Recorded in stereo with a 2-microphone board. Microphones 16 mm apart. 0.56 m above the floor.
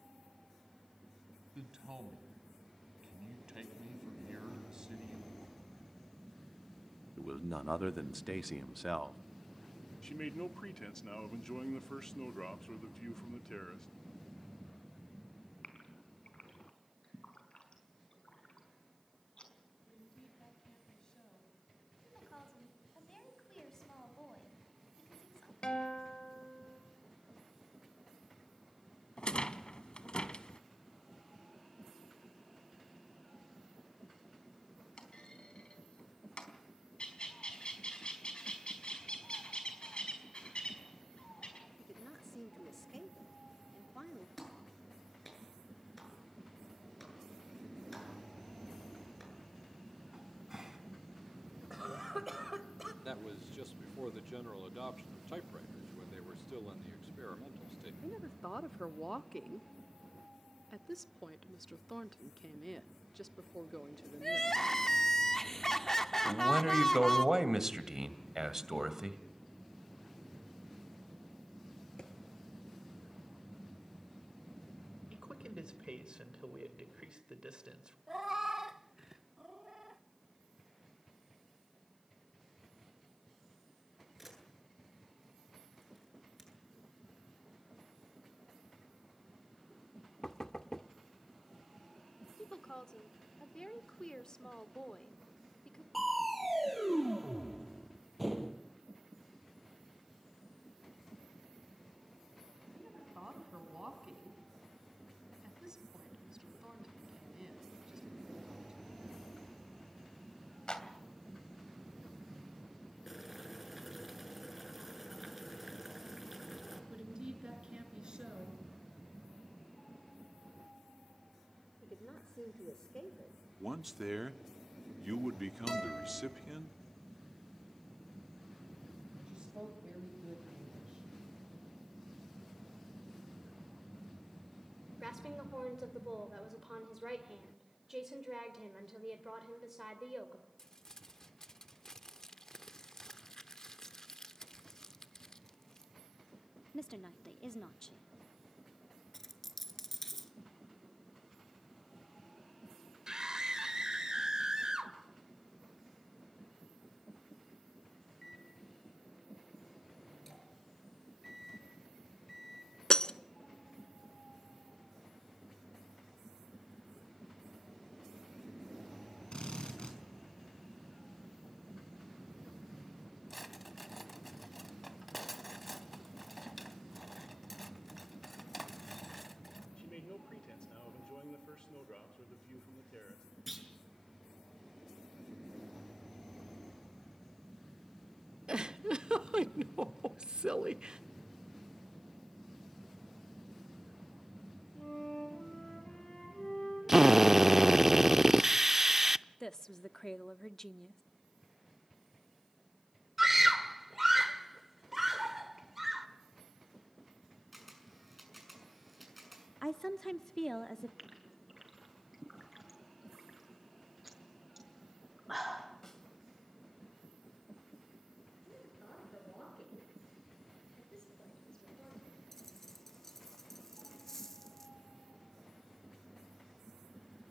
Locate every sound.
1.6 s a man speaking: 35° right (ahead or behind), 4 m
7.2 s a man speaking: 5° left (ahead or behind), 0.6 m
10.0 s a man speaking: 30° left (ahead or behind), 0.9 m
15.6 s a gasp: 60° left (ahead or behind), 5.5 m
19.9 s a woman speaking: 55° left (ahead or behind), 4.5 m
22.0 s a woman speaking: 25° left (ahead or behind), 4.5 m
25.6 s a guitar: 65° left (ahead or behind), 2.5 m
29.2 s a rattle: 70° left (ahead or behind), 1.3 m
35.0 s a clunk: 80° left, 4 m
37.0 s a bird: 75° left (ahead or behind), 5.5 m
41.8 s a woman speaking: 10° left (ahead or behind), 1.1 m
44.4 s a clap: centre (ahead or behind), 7.5 m
50.1 s a cupboard door: 15° right (ahead or behind), 5.5 m
51.7 s a cough: 15° right (ahead or behind), 2.5 m
53.0 s a man speaking: 5° right (ahead or behind), 1.1 m
58.0 s a woman speaking: 10° left (ahead or behind), 0.6 m
64.2 s crying: 30° left (ahead or behind), 1.2 m
66.2 s a man speaking: 35° right (ahead or behind), 2 m
72.0 s a thud: 50° left (ahead or behind), 3 m
75.1 s a man speaking: 65° right (ahead or behind), 2.5 m
78.1 s a cat meowing: 15° right (ahead or behind), 0.6 m
84.2 s a camera shutter: 10° right (ahead or behind), 9.5 m
90.2 s knocking: 30° left (ahead or behind), 1.3 m
92.4 s a woman speaking: 45° left (ahead or behind), 1.5 m
95.9 s crushing: 5° right (ahead or behind), 3 m
102.7 s a woman speaking: 30° right (ahead or behind), 4.5 m
110.7 s a clap: 70° left (ahead or behind), 3 m
113.1 s boiling: centre (ahead or behind), 5.5 m
116.9 s a woman speaking: 60° right (ahead or behind), 6.5 m
121.8 s a woman speaking: 50° left (ahead or behind), 1.7 m
123.6 s a man speaking: 10° right (ahead or behind), 0.9 m
125.7 s a guitar: 30° left (ahead or behind), 6 m
129.3 s a woman speaking: 55° right (ahead or behind), 3.5 m
135.0 s a woman speaking: 15° right (ahead or behind), 2.5 m
140.6 s crumpling: 40° left (ahead or behind), 1.1 m
146.7 s a woman speaking: 35° left (ahead or behind), 0.8 m
149.1 s a dropped coin: 20° left (ahead or behind), 1.7 m
153.1 s a scream: 35° right (ahead or behind), 2.5 m
158.2 s a microwave: 5° left (ahead or behind), 7.5 m
162.9 s breaking glass: 60° left (ahead or behind), 0.7 m
169.3 s a drill: 80° left, 6 m
173.3 s a drawer: 5° left (ahead or behind), 1.4 m
179.8 s a man speaking: 60° left (ahead or behind), 2 m
183.5 s a clunk: 5° right (ahead or behind), 6 m
188.5 s a giggle: 60° right (ahead or behind), 0.8 m
194.8 s a flute: 65° left (ahead or behind), 8.5 m
196.9 s a drill: 20° right (ahead or behind), 0.5 m
199.4 s a woman speaking: 30° left (ahead or behind), 0.7 m
203.2 s a scream: 10° right (ahead or behind), 2 m
207.5 s a camera shutter: 5° right (ahead or behind), 7 m
209.6 s a woman speaking: 25° left (ahead or behind), 0.7 m
211.0 s a gasp: centre (ahead or behind), 6.5 m
215.8 s a snare drum: 35° left (ahead or behind), 2.5 m
218.4 s a woman speaking: 60° left (ahead or behind), 9.5 m
222.3 s a dropped coin: 15° left (ahead or behind), 1.4 m